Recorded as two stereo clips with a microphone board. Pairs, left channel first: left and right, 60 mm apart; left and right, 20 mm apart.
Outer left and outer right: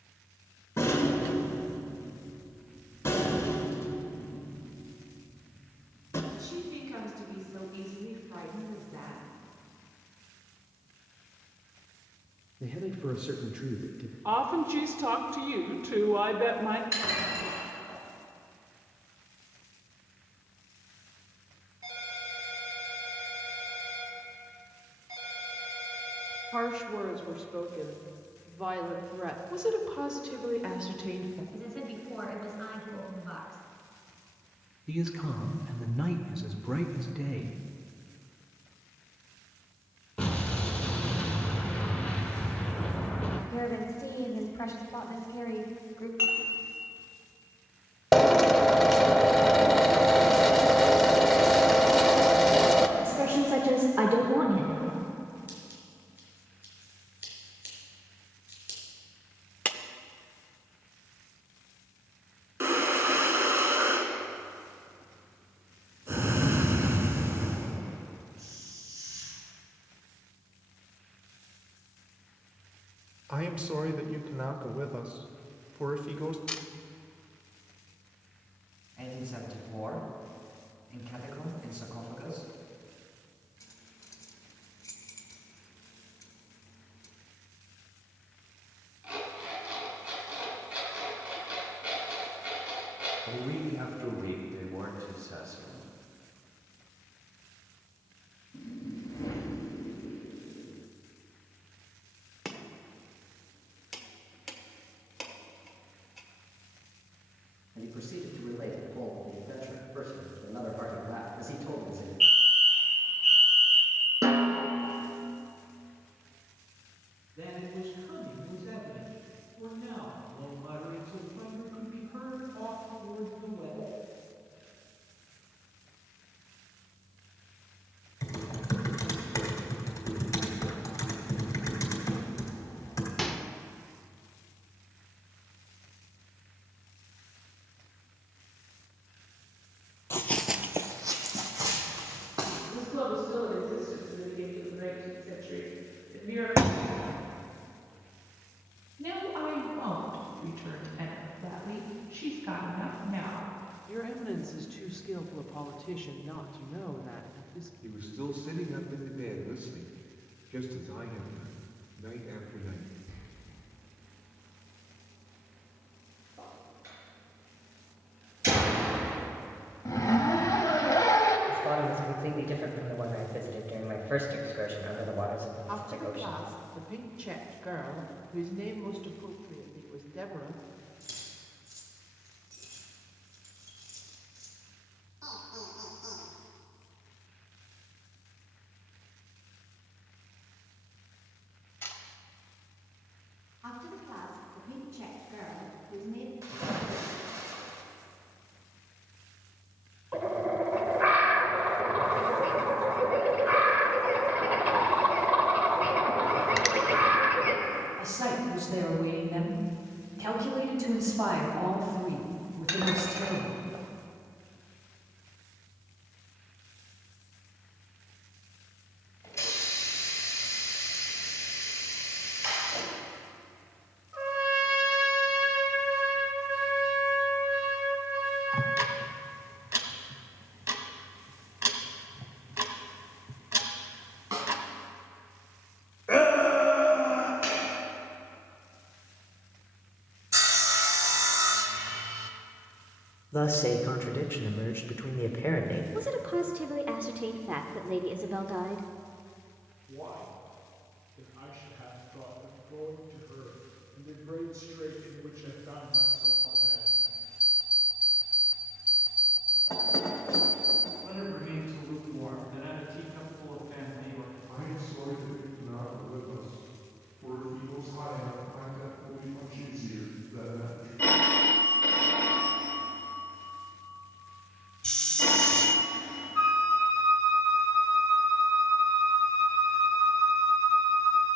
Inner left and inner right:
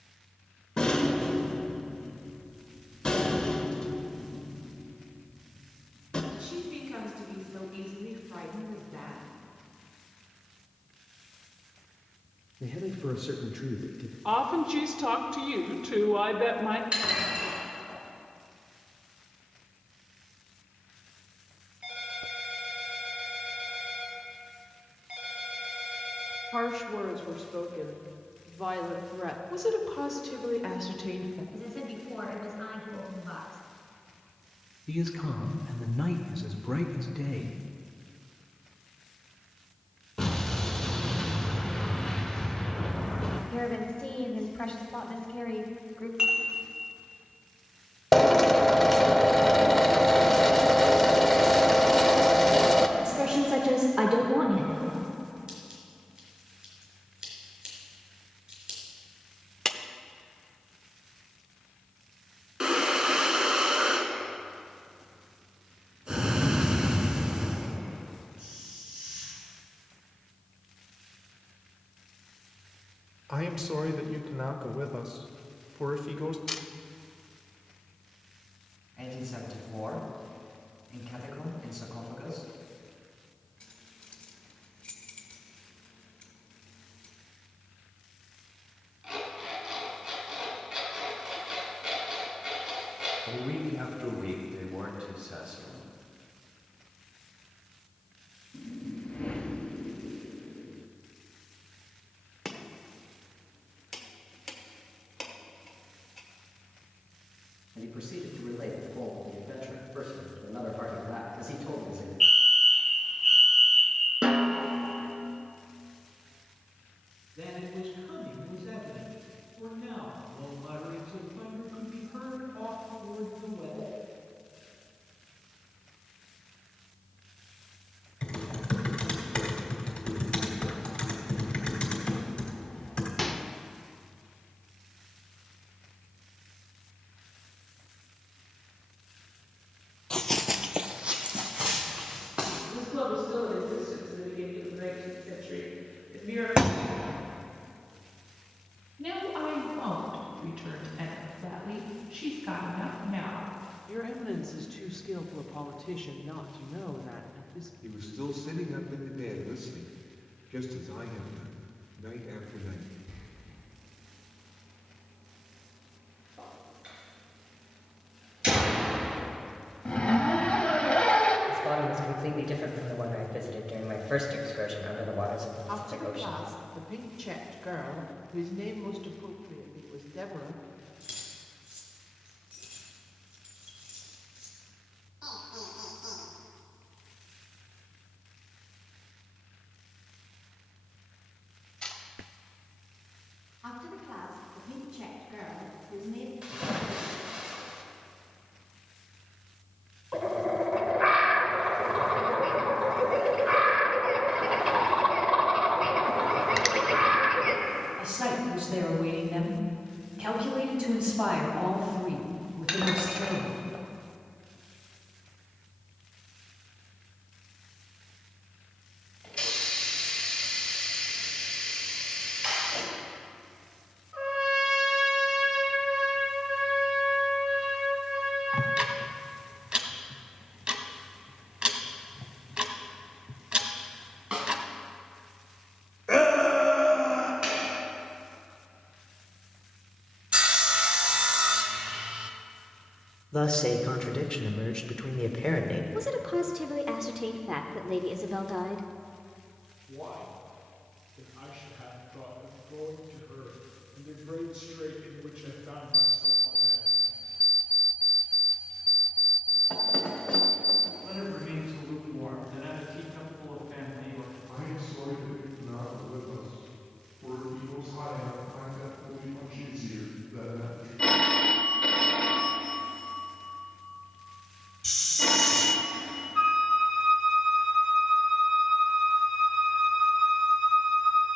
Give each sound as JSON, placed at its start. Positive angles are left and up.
{"t": 0.8, "sound": "a rattle", "side_deg": 45, "distance_m": 1.2}
{"t": 6.3, "sound": "a woman speaking", "side_deg": -70, "distance_m": 4.0}
{"t": 12.6, "sound": "a man speaking", "side_deg": -15, "distance_m": 0.9}
{"t": 14.2, "sound": "a woman speaking", "side_deg": -40, "distance_m": 0.9}
{"t": 16.9, "sound": "dishes clattering", "side_deg": -60, "distance_m": 4.0}
{"t": 21.8, "sound": "a ringtone", "side_deg": -85, "distance_m": 4.0}
{"t": 26.5, "sound": "a woman speaking", "side_deg": -15, "distance_m": 1.0}
{"t": 29.5, "sound": "a woman speaking", "side_deg": -10, "distance_m": 1.4}
{"t": 31.5, "sound": "a woman speaking", "side_deg": 5, "distance_m": 3.0}
{"t": 34.9, "sound": "a man speaking", "side_deg": -5, "distance_m": 0.9}
{"t": 40.2, "sound": "an explosion", "side_deg": 15, "distance_m": 1.8}
{"t": 43.5, "sound": "a woman speaking", "side_deg": 60, "distance_m": 2.0}
{"t": 46.2, "sound": "dishes clattering", "side_deg": -45, "distance_m": 3.0}
{"t": 48.1, "sound": "a drill", "side_deg": 5, "distance_m": 0.6}
{"t": 53.0, "sound": "a woman speaking", "side_deg": -40, "distance_m": 0.9}
{"t": 55.5, "sound": "scissors", "side_deg": -40, "distance_m": 3.5}
{"t": 59.6, "sound": "a clap", "side_deg": 25, "distance_m": 0.5}
{"t": 62.6, "sound": "breathing", "side_deg": -40, "distance_m": 0.8}
{"t": 68.4, "sound": "a hiss", "side_deg": -65, "distance_m": 4.0}
{"t": 73.3, "sound": "a man speaking", "side_deg": -20, "distance_m": 1.0}
{"t": 76.5, "sound": "a camera shutter", "side_deg": 10, "distance_m": 0.6}
{"t": 79.0, "sound": "a man speaking", "side_deg": -15, "distance_m": 3.5}
{"t": 83.6, "sound": "keys jangling", "side_deg": 70, "distance_m": 1.7}
{"t": 89.0, "sound": "an alarm clock", "side_deg": -30, "distance_m": 3.0}
{"t": 93.3, "sound": "a man speaking", "side_deg": -60, "distance_m": 2.5}
{"t": 98.5, "sound": "a whoosh", "side_deg": 75, "distance_m": 1.2}
{"t": 102.5, "sound": "chopping", "side_deg": 5, "distance_m": 1.1}
{"t": 107.8, "sound": "a man speaking", "side_deg": -50, "distance_m": 3.5}
{"t": 112.2, "sound": "a fire alarm", "side_deg": 0, "distance_m": 3.0}
{"t": 114.2, "sound": "a snare drum", "side_deg": -60, "distance_m": 0.9}
{"t": 117.3, "sound": "a man speaking", "side_deg": -55, "distance_m": 5.0}
{"t": 123.8, "sound": "a pop", "side_deg": -80, "distance_m": 1.9}
{"t": 128.2, "sound": "typing on a keyboard", "side_deg": 70, "distance_m": 1.4}
{"t": 133.2, "sound": "a microwave", "side_deg": 10, "distance_m": 0.7}
{"t": 140.1, "sound": "running footsteps", "side_deg": 40, "distance_m": 0.7}
{"t": 142.7, "sound": "a woman speaking", "side_deg": -70, "distance_m": 5.0}
{"t": 146.6, "sound": "a thud", "side_deg": -50, "distance_m": 1.4}
{"t": 149.0, "sound": "a woman speaking", "side_deg": -55, "distance_m": 2.5}
{"t": 153.9, "sound": "a woman speaking", "side_deg": 15, "distance_m": 0.8}
{"t": 157.8, "sound": "a man speaking", "side_deg": -20, "distance_m": 1.8}
{"t": 163.1, "sound": "a door slam", "side_deg": -55, "distance_m": 4.5}
{"t": 169.8, "sound": "a zipper", "side_deg": 75, "distance_m": 1.1}
{"t": 171.5, "sound": "a man speaking", "side_deg": -30, "distance_m": 1.9}
{"t": 175.7, "sound": "a woman speaking", "side_deg": -15, "distance_m": 1.5}
{"t": 181.0, "sound": "keys jangling", "side_deg": -75, "distance_m": 4.0}
{"t": 185.2, "sound": "laughter", "side_deg": -55, "distance_m": 3.5}
{"t": 191.8, "sound": "a camera shutter", "side_deg": 40, "distance_m": 1.3}
{"t": 193.6, "sound": "a woman speaking", "side_deg": -55, "distance_m": 4.0}
{"t": 196.4, "sound": "a splash", "side_deg": -60, "distance_m": 1.6}
{"t": 200.1, "sound": "a bird", "side_deg": -35, "distance_m": 1.0}
{"t": 206.6, "sound": "a finger snap", "side_deg": 5, "distance_m": 0.6}
{"t": 208.0, "sound": "a woman speaking", "side_deg": -65, "distance_m": 3.0}
{"t": 212.7, "sound": "dishes clattering", "side_deg": -55, "distance_m": 1.3}
{"t": 219.2, "sound": "a hiss", "side_deg": 55, "distance_m": 2.0}
{"t": 222.4, "sound": "a camera shutter", "side_deg": -45, "distance_m": 4.5}
{"t": 224.1, "sound": "a trumpet", "side_deg": -30, "distance_m": 2.0}
{"t": 228.5, "sound": "ticking", "side_deg": -55, "distance_m": 0.8}
{"t": 234.3, "sound": "a snare drum", "side_deg": -65, "distance_m": 1.8}
{"t": 236.1, "sound": "a shout", "side_deg": 30, "distance_m": 1.5}
{"t": 237.4, "sound": "a clap", "side_deg": -45, "distance_m": 5.0}
{"t": 240.3, "sound": "sawing", "side_deg": -65, "distance_m": 0.7}
{"t": 243.3, "sound": "a man speaking", "side_deg": 40, "distance_m": 1.0}
{"t": 245.9, "sound": "a woman speaking", "side_deg": -25, "distance_m": 0.8}
{"t": 249.9, "sound": "a man speaking", "side_deg": -55, "distance_m": 3.5}
{"t": 255.9, "sound": "an alarm clock", "side_deg": 70, "distance_m": 1.5}
{"t": 261.0, "sound": "a man speaking", "side_deg": -50, "distance_m": 4.0}
{"t": 264.5, "sound": "a man speaking", "side_deg": -60, "distance_m": 3.5}
{"t": 271.0, "sound": "a phone ringing", "side_deg": 35, "distance_m": 0.8}
{"t": 274.8, "sound": "a hiss", "side_deg": 10, "distance_m": 0.5}
{"t": 276.4, "sound": "a flute", "side_deg": -70, "distance_m": 2.5}